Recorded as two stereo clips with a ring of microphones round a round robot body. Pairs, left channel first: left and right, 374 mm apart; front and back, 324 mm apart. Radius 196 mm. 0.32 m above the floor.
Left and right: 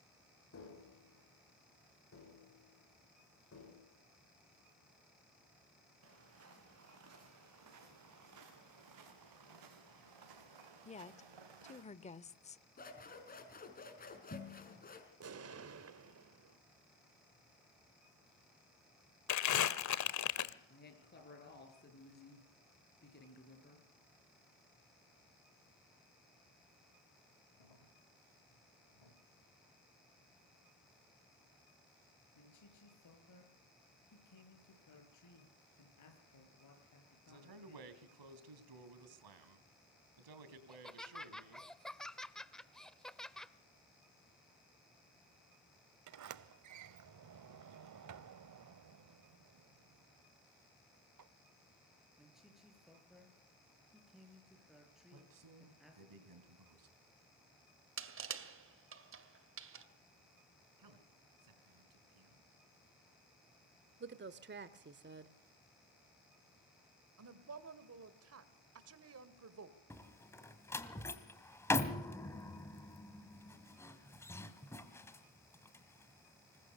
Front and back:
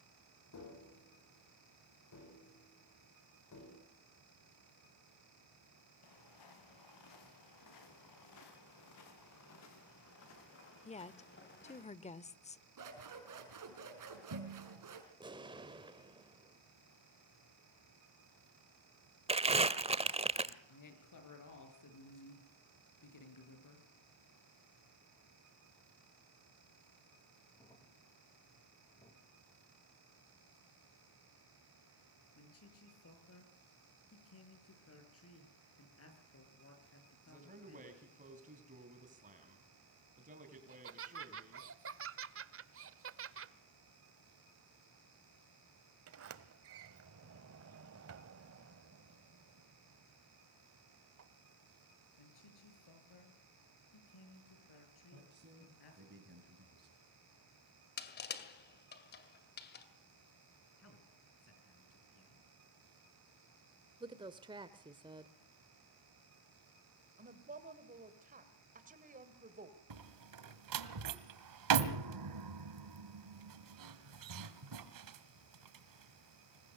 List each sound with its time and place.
0.5 s tapping: 35° left, 8 m
6.0 s footsteps: 35° right, 7.5 m; by 11.8 s 70° right, 5.5 m
10.8 s a woman speaking: 40° left, 0.9 m
12.8 s scissors: 160° left, 5 m
15.2 s an explosion: 110° right, 1.6 m
19.3 s crumpling: 115° left, 1.3 m
20.7 s a woman speaking: 25° left, 7 m
27.5 s a crack: 75° left, 10 m
32.4 s a man speaking: 45° left, 7 m
37.3 s a man speaking: 110° right, 3 m
40.7 s laughter: straight behind, 1.0 m
46.1 s a sliding door: 130° right, 0.7 m
52.2 s a man speaking: straight ahead, 6.5 m
55.1 s a man speaking: 120° right, 3.5 m
58.0 s crushing: 50° right, 1.9 m
60.8 s a man speaking: 55° right, 5 m
64.0 s a woman speaking: 115° right, 1.1 m
67.2 s a woman speaking: 125° right, 2.0 m
69.9 s a door slam: 175° left, 1.7 m